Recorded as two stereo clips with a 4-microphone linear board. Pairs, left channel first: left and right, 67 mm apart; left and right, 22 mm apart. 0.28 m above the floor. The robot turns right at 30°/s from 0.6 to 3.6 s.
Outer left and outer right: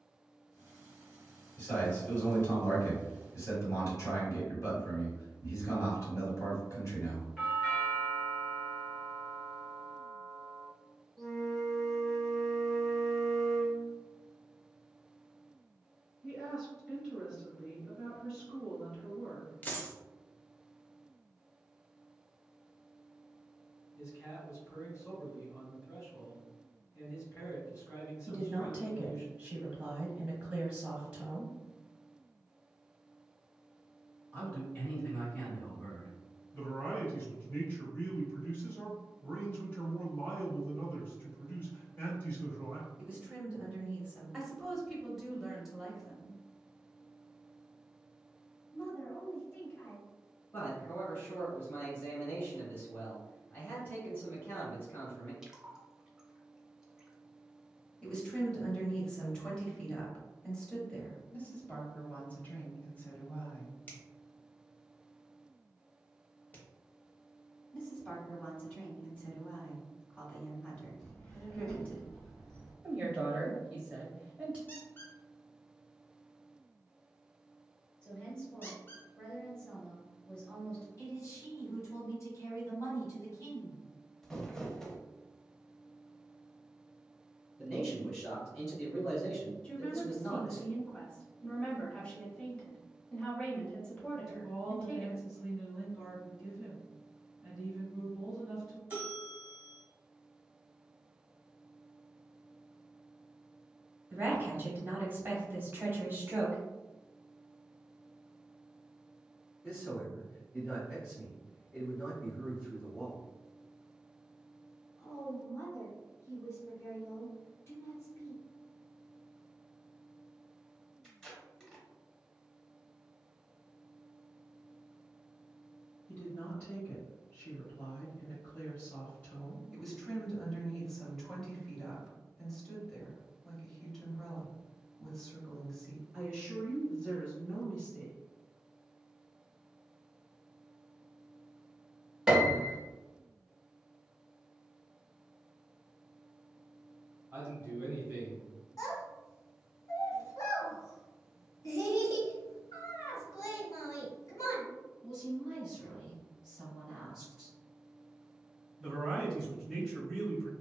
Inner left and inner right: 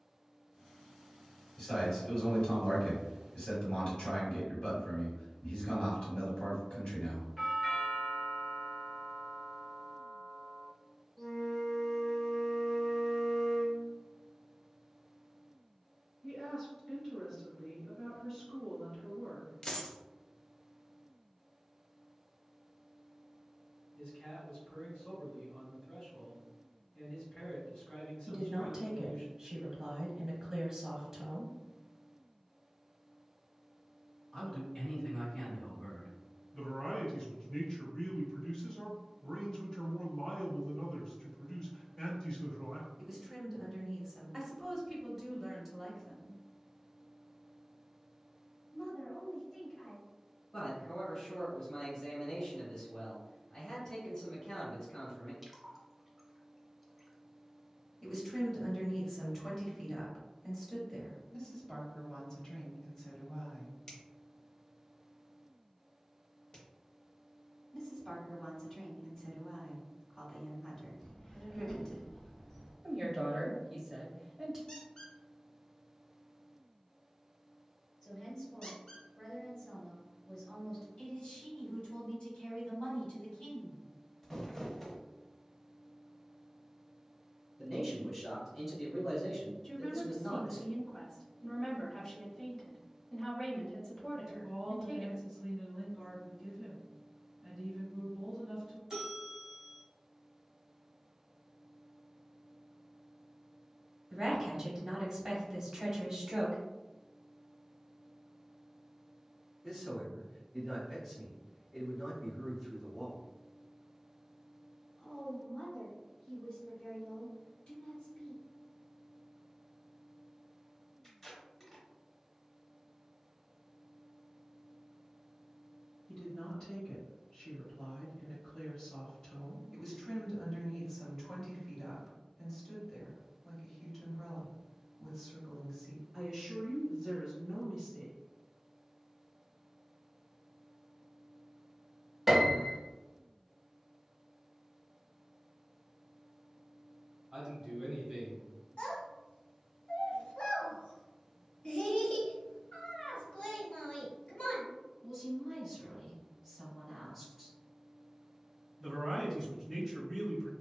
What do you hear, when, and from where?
1.6 s a man speaking: 30° left, 1.6 m; by 7.3 s 90° left, 1.6 m
7.4 s a doorbell: 5° right (ahead or behind), 1.7 m
11.2 s a flute: 5° left (ahead or behind), 0.6 m
16.2 s a woman speaking: 5° right (ahead or behind), 1.6 m
19.6 s a dropped coin: 25° left (ahead or behind), 0.6 m
24.0 s a man speaking: 50° left (ahead or behind), 1.8 m
28.3 s a woman speaking: 10° right (ahead or behind), 0.9 m
34.3 s a man speaking: 30° left (ahead or behind), 1.9 m
36.5 s a man speaking: 30° left (ahead or behind), 1.2 m
43.0 s a woman speaking: 15° right (ahead or behind), 1.2 m
44.3 s a woman speaking: centre (ahead or behind), 0.9 m
48.7 s a woman speaking: 15° left (ahead or behind), 1.6 m
50.5 s a man speaking: 30° left (ahead or behind), 1.0 m
55.4 s a splash: 5° right (ahead or behind), 0.5 m
58.0 s a woman speaking: 15° left (ahead or behind), 1.0 m
61.3 s a woman speaking: 25° left (ahead or behind), 0.9 m
63.9 s a finger snap: 25° left (ahead or behind), 0.8 m
67.7 s a woman speaking: 20° left (ahead or behind), 1.3 m
71.0 s a child speaking: 5° left (ahead or behind), 1.3 m
72.8 s a woman speaking: 15° right (ahead or behind), 1.3 m
74.7 s a squeak: 30° left (ahead or behind), 0.7 m
78.0 s a woman speaking: 15° left (ahead or behind), 0.9 m
81.0 s a man speaking: 50° left (ahead or behind), 1.5 m
84.2 s crumpling: 5° left (ahead or behind), 0.5 m
87.6 s a man speaking: 15° left (ahead or behind), 1.7 m
89.6 s a woman speaking: 15° left (ahead or behind), 1.2 m
94.2 s a woman speaking: 5° right (ahead or behind), 1.6 m
98.9 s a bell: 20° right (ahead or behind), 1.4 m
104.1 s a woman speaking: 30° right (ahead or behind), 1.0 m
109.6 s a man speaking: 15° left (ahead or behind), 1.2 m
115.0 s a woman speaking: 40° left (ahead or behind), 1.6 m
121.0 s tape being pulled: 5° left (ahead or behind), 1.1 m
126.1 s a woman speaking: 20° left (ahead or behind), 1.4 m
129.7 s a woman speaking: 5° left (ahead or behind), 0.9 m
136.1 s a woman speaking: 5° left (ahead or behind), 1.2 m
142.3 s a piano: 10° right (ahead or behind), 0.7 m
147.3 s a man speaking: 25° right (ahead or behind), 1.2 m
148.8 s a child speaking: 55° left (ahead or behind), 1.6 m
155.0 s a woman speaking: 10° right (ahead or behind), 1.6 m
158.8 s a man speaking: 10° right (ahead or behind), 1.5 m